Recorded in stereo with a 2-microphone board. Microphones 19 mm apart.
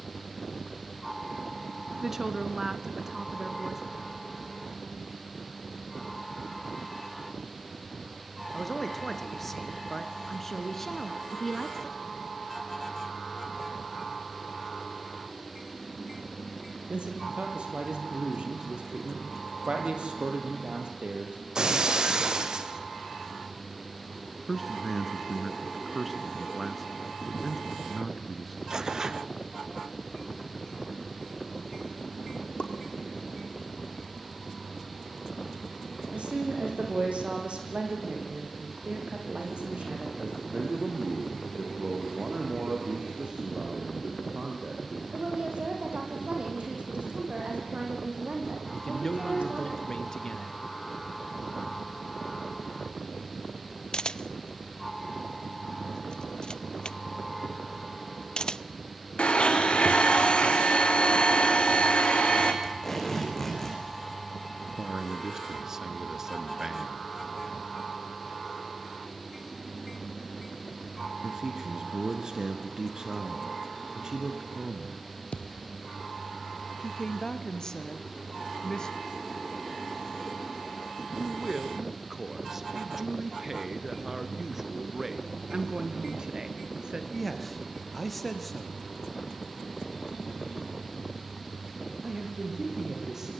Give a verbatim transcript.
The children laughed at the top of their voices. I was only twenty, you see, but I'm sure we shall, if he likes it. Vincent, without the slightest allusion to his treatment, quietly escorted me downstairs. First advance as we met with the cursing and blasphemy, Vincent did not leave us alone. As soon as the boys saw the splendid picture in clear-cut lights and shadows, as the pendulum moves, it flows one or more of each system routing in different contexts. But when we observed that Doctor Fleming treats the distemper as a kind of influenza, they can no longer both reign together. Far in the distance sounded a sudden bang. Her features bore the stamp of deep sorrow, and she looked calmer. He came back and said, Mister You will, of course, be duly paid at our usual rate. I'm going home today, said he. Yes, I said so. I have been thinking of this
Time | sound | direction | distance
2.0 | a woman speaking | 20° right (ahead or behind) | 1.1 m
8.5 | a man speaking | 10° left (ahead or behind) | 2 m
10.3 | a woman speaking | 15° left (ahead or behind) | 1.6 m
16.9 | a man speaking | 65° right (ahead or behind) | 4 m
21.6 | breaking glass | 40° right (ahead or behind) | 1.8 m
24.5 | a man speaking | centre (ahead or behind) | 1.2 m
28.7 | tearing paper | 35° right (ahead or behind) | 0.7 m
32.6 | a pop | 90° left | 6.5 m
36.1 | a woman speaking | 75° right (ahead or behind) | 6 m
40.2 | a man speaking | 55° right (ahead or behind) | 5 m
45.1 | a woman speaking | 75° right (ahead or behind) | 6 m
48.7 | a man speaking | 30° left (ahead or behind) | 1.4 m
53.9 | a camera shutter | 45° left (ahead or behind) | 0.6 m
59.2 | a blender | 80° left | 3 m
62.6 | tape being pulled | 15° left (ahead or behind) | 8.5 m
64.8 | a man speaking | 25° right (ahead or behind) | 1.5 m
71.2 | a man speaking | 35° right (ahead or behind) | 2 m
75.3 | a thud | 70° left (ahead or behind) | 1.5 m
76.8 | a woman speaking | 35° left (ahead or behind) | 1.8 m
81.2 | a man speaking | 20° right (ahead or behind) | 1.3 m
85.5 | a woman speaking | 40° right (ahead or behind) | 2.0 m
87.1 | a man speaking | 5° left (ahead or behind) | 2.5 m
92.0 | a man speaking | 25° right (ahead or behind) | 4 m